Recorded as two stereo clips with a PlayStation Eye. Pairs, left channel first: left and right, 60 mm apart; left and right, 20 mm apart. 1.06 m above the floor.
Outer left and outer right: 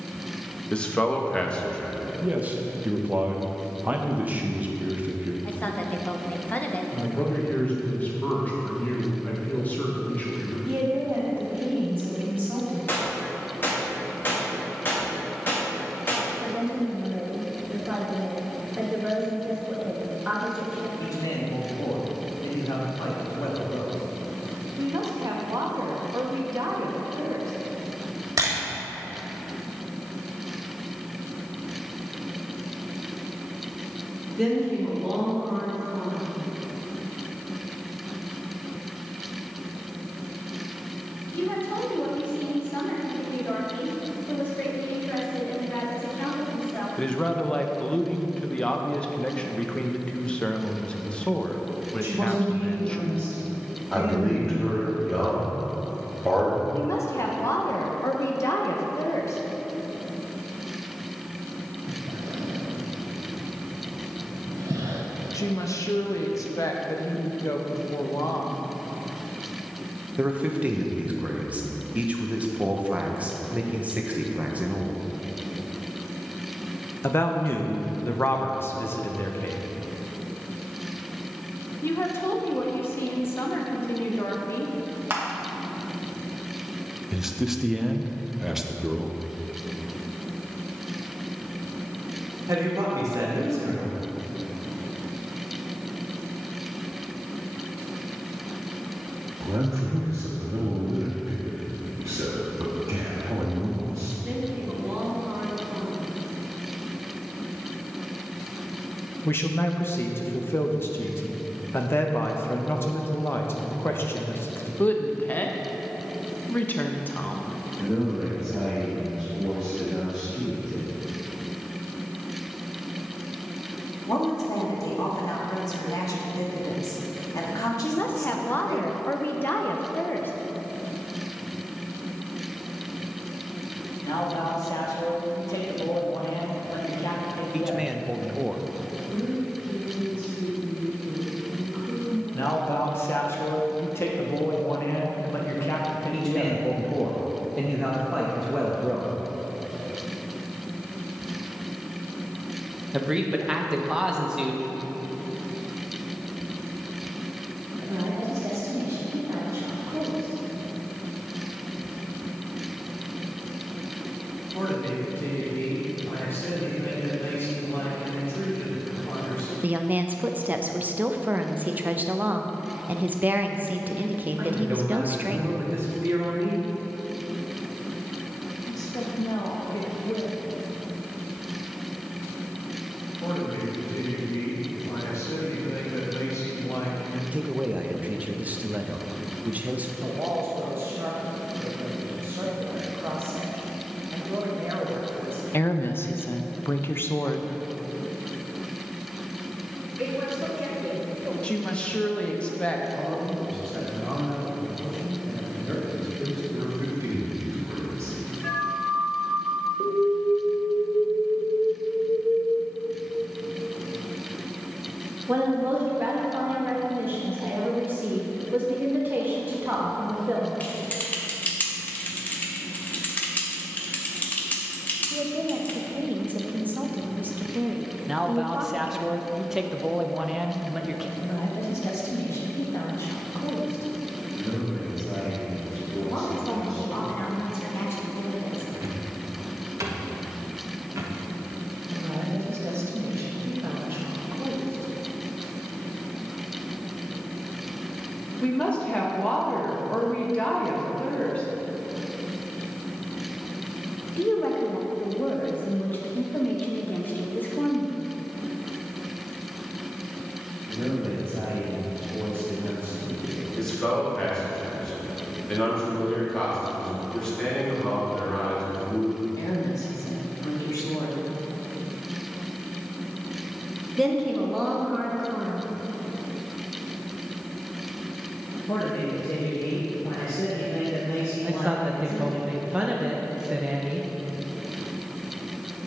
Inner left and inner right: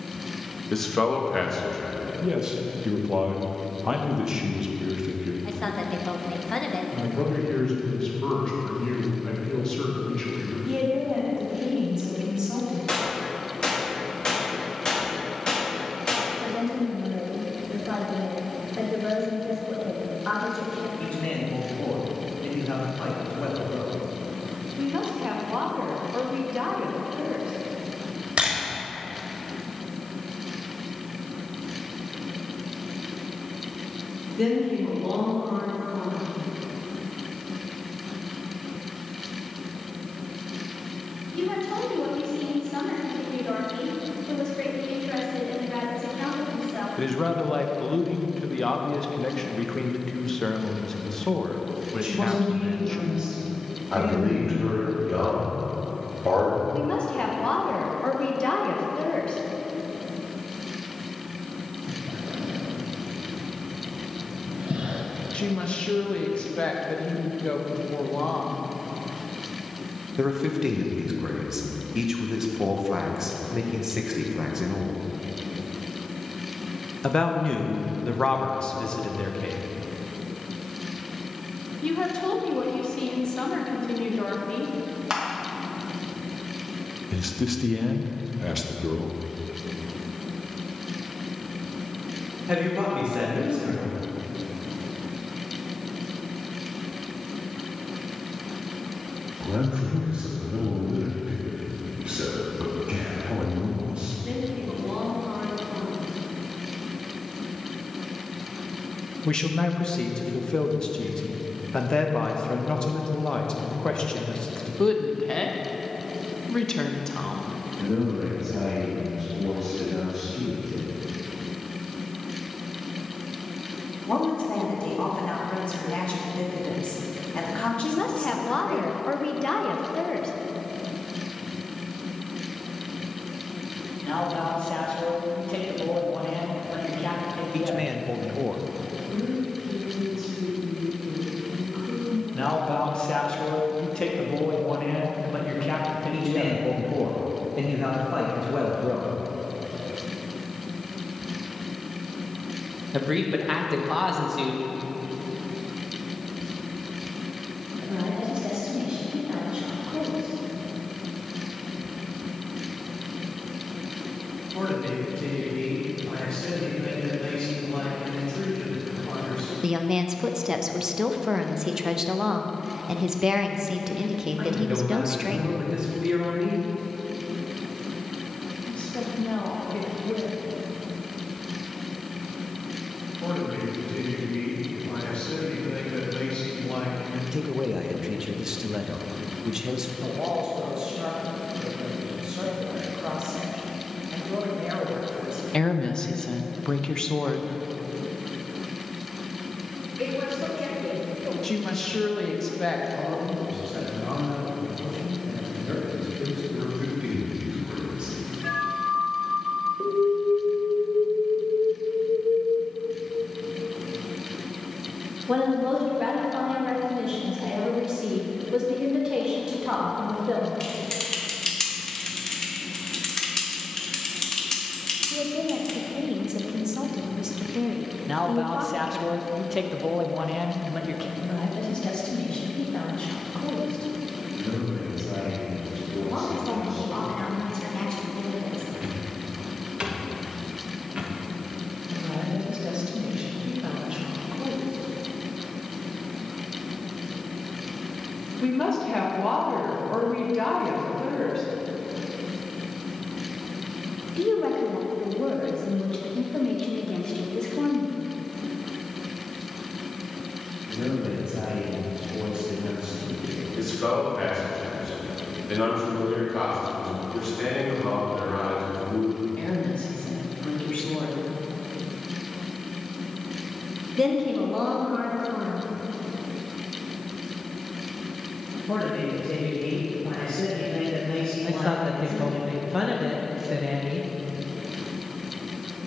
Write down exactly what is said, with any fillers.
His fellow passenger. Yes, he replied. I knew that she was a weird figure. I saw that they both made fun of it. My brother hears the news first. For you, I feel certain he shall hear it. He admitted the pains of insulting her. Presenting to Mary, the sergeant major, as the rose meters for Italy. Opposition. Each man holds forth, stating how the fight is well run. We must have water, or we die of thirst. Then came a long, hard cry. You have told me what we've seen in summer, continued Dorothy, who was greatly interested in the rabbit's account of himself. It is rather like alluding to the obvious connection between the two ceremonies of the sword, which Captain mentioned. I believed her young. Pardon? We must have water, or we die of thirst. She must surely expect that he would go before long. There are fifteen of these graves, each with its four flags, making sixty flags in all. About noon, the robbers visited their cave. You have told me what you've seen in summer, continued Dorothy. Is this the end? Asked the girl. Have you brought me sad news, Colonel? Glenford is in the middle of it, you said, but can't tell anyone else. Then came a long, hard time. We shall now proceed to fulfill this duty, and thereby throw not a little light on the question as to the bullet head. Return Tom. Number times was enough stupid. Woman claimed that the often outbreaks were natural diffidence, and the consciousness. We must have water, or we die of thirst. Now balance satchel, take the bowl in one hand, let your jacket take the other. Each man hold an oar. Now balance satchel, you take the bowl in one hand, and let your captain take each man hold an oar. And knew how to fight as well as row. A brief but active pause ensued. Arrive at his destination without a sharp course. Pardon me, T A B. I have said anything that may seem like an intrusion upon your... The young man's footsteps were still firm as he trudged along, and his bearing seemed to indicate that he was no stranger. With this fear on me. No, it would. Pardon me, T A B, if I have said anything that may seem like... Take away, I entreat you, the stiletto, which henceforth... The walls grow sharper, but circular in cross-section, and growing narrower towards... Aramis, he said, break your sword. It was so gently filled. You must surely expect... All was that phenomenal proportion, and the earth is pierced. There are fifteen of these graves. One of the most gratifying recognitions I ever received was the invitation to talk in the film. He had been at the pains of consulting Mister Perry. Now balance Sapsworth, you take the bowl in one hand and let your king arrive at his destination. He found a sharp course. Woman told me she often outruns her natural diffidence. Arrive at his destination. He found a sharp course. We must have water, or we die of thirst. Do you recollect the words in which the information against you was formed? His fellow passengers, in unfamiliar costumes, were standing above their eyes of food. Aramis, he said, break your sword. Then came a long, hard climb. Pardon me, T A B, when I said anything that may seem I like... thought that they both made fun of it, said Annie.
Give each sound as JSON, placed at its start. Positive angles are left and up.
{"t": 0.7, "sound": "a man speaking", "side_deg": 20, "distance_m": 0.9}
{"t": 2.2, "sound": "a man speaking", "side_deg": -30, "distance_m": 0.9}
{"t": 5.4, "sound": "a woman speaking", "side_deg": 25, "distance_m": 0.7}
{"t": 6.9, "sound": "a man speaking", "side_deg": 30, "distance_m": 1.3}
{"t": 10.7, "sound": "a woman speaking", "side_deg": -35, "distance_m": 2.5}
{"t": 12.9, "sound": "a gunshot", "side_deg": 35, "distance_m": 1.5}
{"t": 16.4, "sound": "a woman speaking", "side_deg": -15, "distance_m": 1.8}
{"t": 21.0, "sound": "a man speaking", "side_deg": 80, "distance_m": 1.5}
{"t": 24.8, "sound": "a woman speaking", "side_deg": -65, "distance_m": 1.1}
{"t": 28.4, "sound": "a camera shutter", "side_deg": -70, "distance_m": 1.6}
{"t": 34.4, "sound": "a woman speaking", "side_deg": 0, "distance_m": 3.0}
{"t": 41.3, "sound": "a woman speaking", "side_deg": 35, "distance_m": 1.8}
{"t": 47.0, "sound": "a man speaking", "side_deg": 15, "distance_m": 0.6}
{"t": 52.0, "sound": "a woman speaking", "side_deg": -45, "distance_m": 2.0}
{"t": 53.9, "sound": "a man speaking", "side_deg": 10, "distance_m": 2.5}
{"t": 56.7, "sound": "a woman speaking", "side_deg": 55, "distance_m": 0.9}
{"t": 61.9, "sound": "breathing", "side_deg": -70, "distance_m": 1.0}
{"t": 65.3, "sound": "a woman speaking", "side_deg": 65, "distance_m": 0.8}
{"t": 70.2, "sound": "a man speaking", "side_deg": -25, "distance_m": 0.9}
{"t": 77.0, "sound": "a man speaking", "side_deg": 40, "distance_m": 0.7}
{"t": 81.8, "sound": "a woman speaking", "side_deg": 40, "distance_m": 1.0}
{"t": 85.1, "sound": "crushing", "side_deg": -35, "distance_m": 1.5}
{"t": 87.1, "sound": "a man speaking", "side_deg": -5, "distance_m": 0.5}
{"t": 92.5, "sound": "a man speaking", "side_deg": -70, "distance_m": 1.8}
{"t": 99.4, "sound": "a man speaking", "side_deg": -80, "distance_m": 1.4}
{"t": 104.2, "sound": "a woman speaking", "side_deg": -30, "distance_m": 1.7}
{"t": 109.2, "sound": "a man speaking", "side_deg": 40, "distance_m": 0.8}
{"t": 114.8, "sound": "a woman speaking", "side_deg": 30, "distance_m": 0.6}
{"t": 117.8, "sound": "a man speaking", "side_deg": -5, "distance_m": 2.0}
{"t": 124.0, "sound": "a woman speaking", "side_deg": 80, "distance_m": 1.5}
{"t": 127.8, "sound": "a woman speaking", "side_deg": 35, "distance_m": 0.7}
{"t": 134.0, "sound": "a man speaking", "side_deg": 65, "distance_m": 1.5}
{"t": 137.5, "sound": "a man speaking", "side_deg": -10, "distance_m": 0.5}
{"t": 139.1, "sound": "a woman speaking", "side_deg": -5, "distance_m": 2.0}
{"t": 142.3, "sound": "a man speaking", "side_deg": 45, "distance_m": 0.9}
{"t": 146.1, "sound": "a man speaking", "side_deg": 5, "distance_m": 0.8}
{"t": 152.9, "sound": "a man speaking", "side_deg": -15, "distance_m": 1.0}
{"t": 157.8, "sound": "a woman speaking", "side_deg": -65, "distance_m": 1.9}
{"t": 164.5, "sound": "a man speaking", "side_deg": 40, "distance_m": 2.5}
{"t": 169.6, "sound": "a woman speaking", "side_deg": -30, "distance_m": 0.5}
{"t": 174.4, "sound": "a man speaking", "side_deg": -45, "distance_m": 1.5}
{"t": 178.7, "sound": "a woman speaking", "side_deg": 85, "distance_m": 0.8}
{"t": 183.2, "sound": "a man speaking", "side_deg": 55, "distance_m": 1.4}
{"t": 187.3, "sound": "a man speaking", "side_deg": -25, "distance_m": 0.6}
{"t": 190.0, "sound": "a man speaking", "side_deg": -40, "distance_m": 0.9}
{"t": 195.5, "sound": "a woman speaking", "side_deg": 40, "distance_m": 0.5}
{"t": 200.0, "sound": "a woman speaking", "side_deg": -15, "distance_m": 2.0}
{"t": 201.4, "sound": "a woman speaking", "side_deg": 20, "distance_m": 1.0}
{"t": 202.9, "sound": "a man speaking", "side_deg": 5, "distance_m": 2.0}
{"t": 206.5, "sound": "a man speaking", "side_deg": -60, "distance_m": 2.5}
{"t": 208.4, "sound": "a flute", "side_deg": 0, "distance_m": 2.5}
{"t": 209.8, "sound": "an alarm", "side_deg": -30, "distance_m": 1.5}
{"t": 215.3, "sound": "a woman speaking", "side_deg": -35, "distance_m": 1.6}
{"t": 220.6, "sound": "typing on a keyboard", "side_deg": 30, "distance_m": 0.9}
{"t": 225.1, "sound": "a woman speaking", "side_deg": -30, "distance_m": 0.8}
{"t": 228.1, "sound": "a man speaking", "side_deg": -5, "distance_m": 0.6}
{"t": 231.2, "sound": "a woman speaking", "side_deg": 50, "distance_m": 1.4}
{"t": 234.3, "sound": "a man speaking", "side_deg": 10, "distance_m": 3.0}
{"t": 236.1, "sound": "a woman speaking", "side_deg": 45, "distance_m": 1.7}
{"t": 238.7, "sound": "a cupboard door", "side_deg": -60, "distance_m": 0.8}
{"t": 241.9, "sound": "a woman speaking", "side_deg": -45, "distance_m": 1.3}
{"t": 248.4, "sound": "a woman speaking", "side_deg": 20, "distance_m": 1.2}
{"t": 254.2, "sound": "a woman speaking", "side_deg": 35, "distance_m": 1.2}
{"t": 260.7, "sound": "a man speaking", "side_deg": -45, "distance_m": 3.0}
{"t": 263.6, "sound": "a man speaking", "side_deg": 10, "distance_m": 2.0}
{"t": 269.4, "sound": "a woman speaking", "side_deg": 75, "distance_m": 1.7}
{"t": 274.0, "sound": "a woman speaking", "side_deg": 0, "distance_m": 0.9}
{"t": 278.7, "sound": "a man speaking", "side_deg": 60, "distance_m": 1.4}
{"t": 281.4, "sound": "a woman speaking", "side_deg": -20, "distance_m": 0.6}